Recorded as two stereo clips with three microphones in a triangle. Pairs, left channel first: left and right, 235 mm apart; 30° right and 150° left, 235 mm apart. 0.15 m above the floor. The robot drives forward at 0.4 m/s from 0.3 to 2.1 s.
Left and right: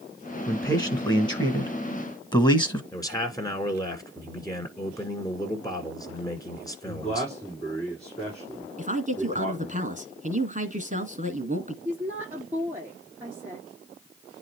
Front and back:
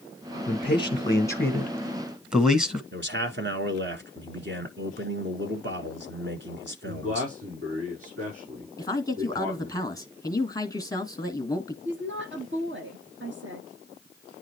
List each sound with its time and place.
0.5 s a man speaking: 20° left, 1.3 m; by 2.8 s 65° left, 1.0 m
2.9 s a man speaking: 160° left, 1.6 m
6.8 s a man speaking: 175° left, 5 m
8.8 s a woman speaking: 95° right, 1.8 m
11.8 s a woman speaking: 175° right, 7 m